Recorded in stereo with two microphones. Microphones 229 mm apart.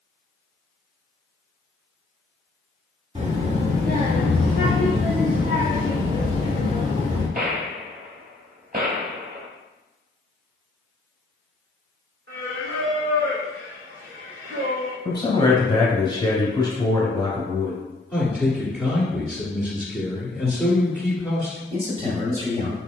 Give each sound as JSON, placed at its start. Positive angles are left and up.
{"t": 3.1, "sound": "a child speaking", "side_deg": -30, "distance_m": 1.3}
{"t": 7.3, "sound": "a gunshot", "side_deg": -45, "distance_m": 0.7}
{"t": 12.3, "sound": "singing", "side_deg": -65, "distance_m": 1.7}
{"t": 15.1, "sound": "a man speaking", "side_deg": 20, "distance_m": 1.2}
{"t": 18.1, "sound": "a man speaking", "side_deg": -10, "distance_m": 1.4}
{"t": 21.7, "sound": "a man speaking", "side_deg": -30, "distance_m": 1.8}